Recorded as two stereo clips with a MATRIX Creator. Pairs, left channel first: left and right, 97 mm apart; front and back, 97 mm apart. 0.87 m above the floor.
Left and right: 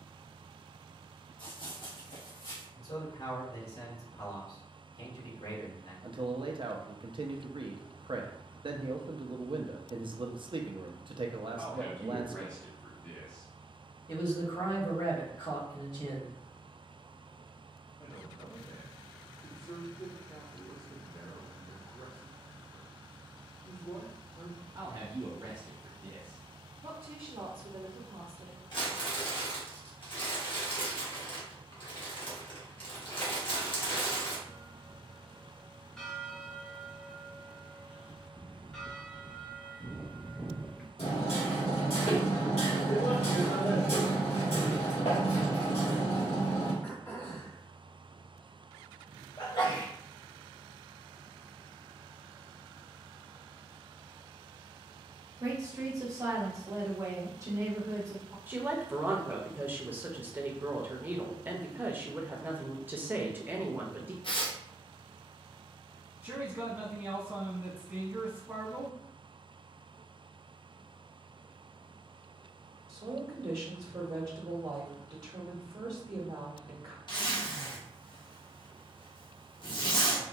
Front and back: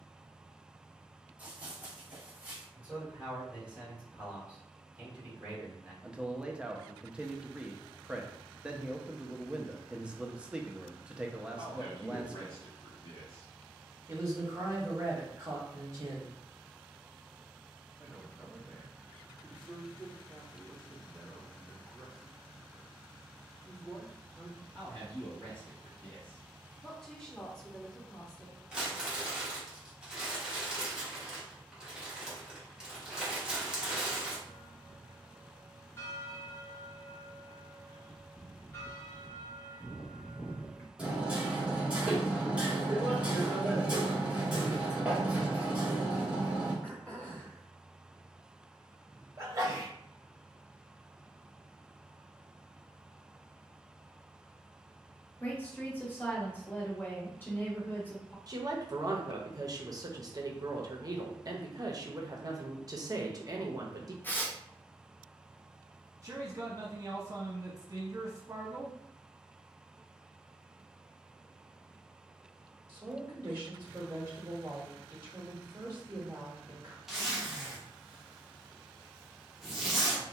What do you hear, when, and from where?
1.4 s running footsteps: 110° left, 1.9 m; by 2.6 s 105° left, 3 m
2.8 s a man speaking: 105° left, 2.0 m
6.0 s a man speaking: 105° right, 0.5 m
11.6 s a man speaking: 25° left, 0.8 m
14.1 s a man speaking: 125° left, 1.2 m
18.0 s a man speaking: 80° left, 1.4 m
24.8 s a man speaking: 65° right, 1.3 m
26.8 s a woman speaking: 80° right, 0.8 m
28.7 s crumpling: 100° left, 1.4 m
34.5 s a bell: 15° left, 1.0 m
41.0 s hammering: 100° left, 1.5 m
46.8 s throat clearing: 60° left, 0.9 m
49.4 s a sneeze: 125° left, 1.2 m
55.4 s a woman speaking: 55° right, 1.1 m
58.5 s a woman speaking: 150° right, 0.7 m
64.2 s tearing paper: 70° left, 0.8 m
66.2 s a man speaking: 150° right, 1.2 m
72.9 s a woman speaking: 115° right, 0.9 m
77.1 s a zipper: 95° left, 1.2 m